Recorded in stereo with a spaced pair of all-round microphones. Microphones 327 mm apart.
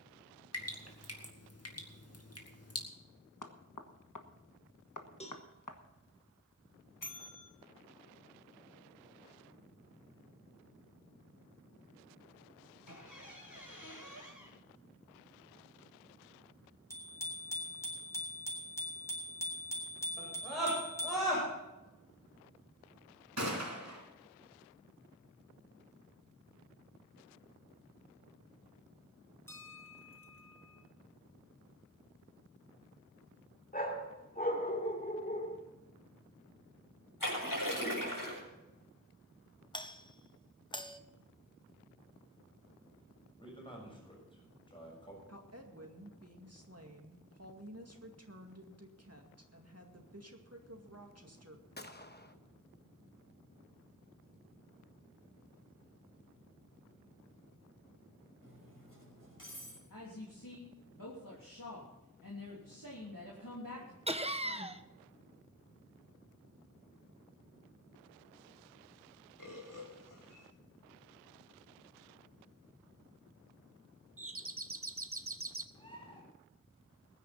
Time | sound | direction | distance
0.5 | dripping | 50° left (ahead or behind) | 2 m
3.4 | knocking | 65° left (ahead or behind) | 1.4 m
5.2 | a cowbell | 20° left (ahead or behind) | 1.8 m
7.0 | a bell | 70° left (ahead or behind) | 1.4 m
12.9 | a squeak | 70° left (ahead or behind) | 4 m
16.9 | a bicycle bell | 10° left (ahead or behind) | 4 m
20.2 | a scream | centre (ahead or behind) | 8 m
23.4 | a gunshot | 55° right (ahead or behind) | 3 m
29.5 | a bell | 5° left (ahead or behind) | 1.7 m
33.7 | a dog barking | 25° left (ahead or behind) | 1.7 m
37.2 | a splash | 80° left | 7 m
39.7 | a doorbell | 15° left (ahead or behind) | 0.9 m
43.4 | a man speaking | 15° left (ahead or behind) | 7 m
45.3 | a woman speaking | 50° right (ahead or behind) | 2 m
51.8 | a gunshot | 30° left (ahead or behind) | 1.0 m
58.4 | cutlery clinking | 85° left | 6 m
59.9 | a woman speaking | 80° left | 3 m
64.1 | laughter | 20° right (ahead or behind) | 1.1 m
69.4 | a bird | 70° left (ahead or behind) | 3 m
74.2 | a doorbell | 40° right (ahead or behind) | 0.8 m
75.8 | a bird | 15° left (ahead or behind) | 4 m